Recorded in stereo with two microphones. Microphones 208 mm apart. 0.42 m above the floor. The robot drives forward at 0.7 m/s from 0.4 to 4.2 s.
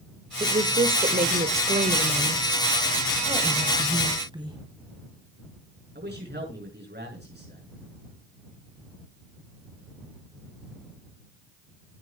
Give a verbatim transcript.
It was this that made me exclaim in a moment, "How unlucky he must be." I wish you'd help me with these rabbits, he said.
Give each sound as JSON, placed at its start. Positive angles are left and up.
{"t": 0.4, "sound": "a woman speaking", "side_deg": -35, "distance_m": 1.3}
{"t": 6.0, "sound": "a man speaking", "side_deg": -55, "distance_m": 7.0}